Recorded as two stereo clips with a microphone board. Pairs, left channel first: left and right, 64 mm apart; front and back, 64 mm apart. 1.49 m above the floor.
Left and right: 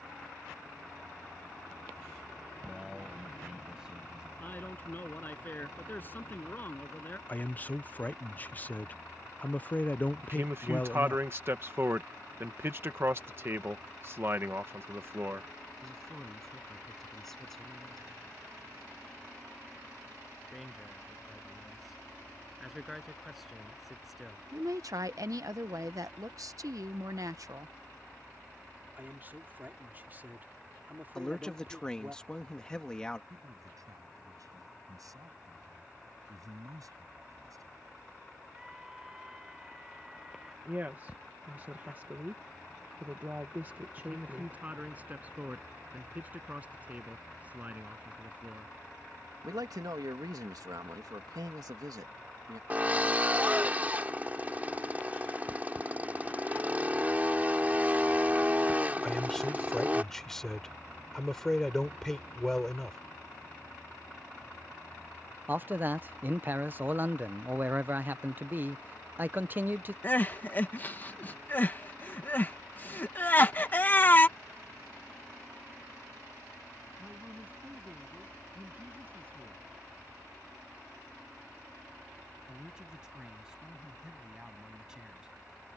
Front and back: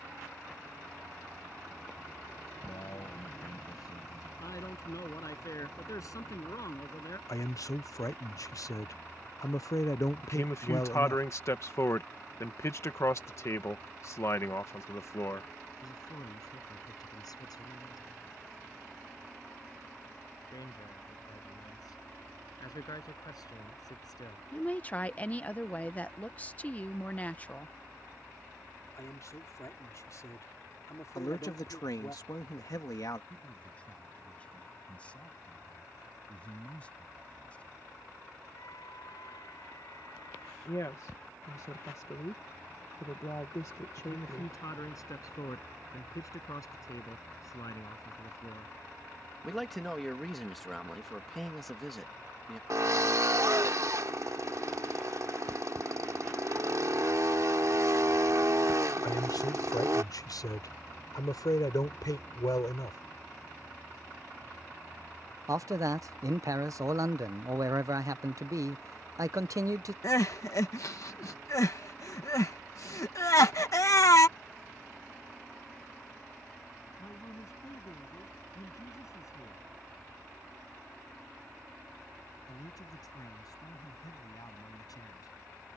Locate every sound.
2.6 s a man speaking: 15° right
4.4 s a man speaking: 30° left
7.3 s a man speaking: 25° left
10.2 s a man speaking: 40° right
15.8 s a woman speaking: 5° left
20.5 s a man speaking: straight ahead
24.5 s a woman speaking: 65° right
29.0 s a man speaking: 30° right
31.1 s a man speaking: 10° left
33.3 s a man speaking: 70° right
38.5 s a scream: 10° right
40.6 s a woman speaking: 30° right
44.0 s a man speaking: 25° right
49.4 s a man speaking: 90° right
52.7 s a drill: 155° right
59.0 s a man speaking: 5° left
65.5 s a man speaking: 150° right
70.0 s crying: 30° left
77.0 s a man speaking: 35° right
82.5 s a man speaking: 10° right